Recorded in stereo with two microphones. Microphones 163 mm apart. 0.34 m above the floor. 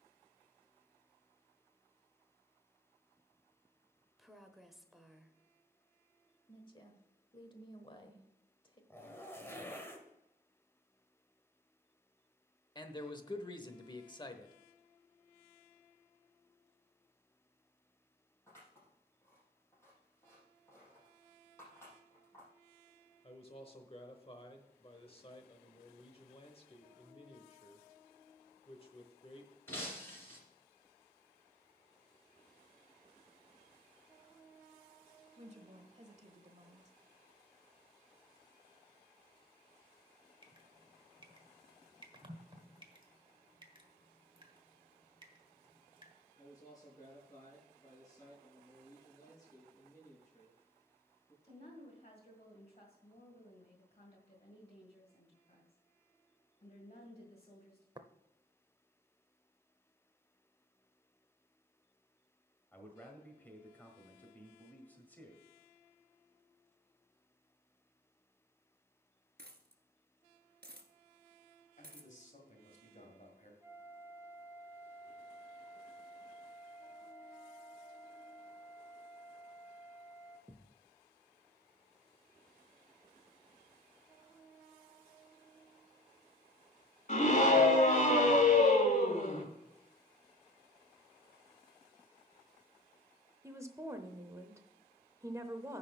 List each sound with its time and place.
4.2 s a woman speaking: centre (ahead or behind), 0.9 m
6.5 s a woman speaking: 30° left (ahead or behind), 1.3 m
8.9 s a zipper: 15° left (ahead or behind), 1.4 m
12.8 s a man speaking: 25° left (ahead or behind), 0.9 m
18.5 s scissors: 15° left (ahead or behind), 4 m
23.2 s a man speaking: 35° left (ahead or behind), 1.0 m
29.7 s breaking glass: 15° left (ahead or behind), 3 m
35.4 s a woman speaking: 45° right (ahead or behind), 1.1 m
40.4 s dripping: 30° right (ahead or behind), 1.3 m
46.4 s a man speaking: 20° left (ahead or behind), 5 m
51.4 s a woman speaking: 40° left (ahead or behind), 2 m
58.0 s tapping: 30° right (ahead or behind), 0.6 m
62.7 s a man speaking: 10° left (ahead or behind), 1.7 m
69.4 s a dropped coin: 90° right, 1.3 m
71.8 s a man speaking: 50° left (ahead or behind), 2 m
73.6 s a flute: 15° right (ahead or behind), 1.0 m
80.5 s a thud: 15° right (ahead or behind), 0.9 m
87.1 s a scream: 50° left (ahead or behind), 2 m
93.4 s a woman speaking: 20° right (ahead or behind), 0.8 m